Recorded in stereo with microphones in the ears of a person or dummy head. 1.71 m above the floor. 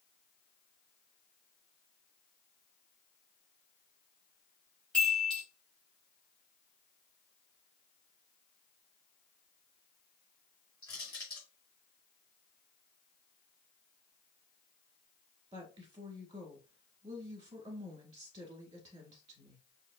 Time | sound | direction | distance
4.9 | a chime | 5° left (ahead or behind) | 2.5 m
10.8 | crushing | 20° left (ahead or behind) | 3 m
15.5 | a woman speaking | 20° right (ahead or behind) | 1.6 m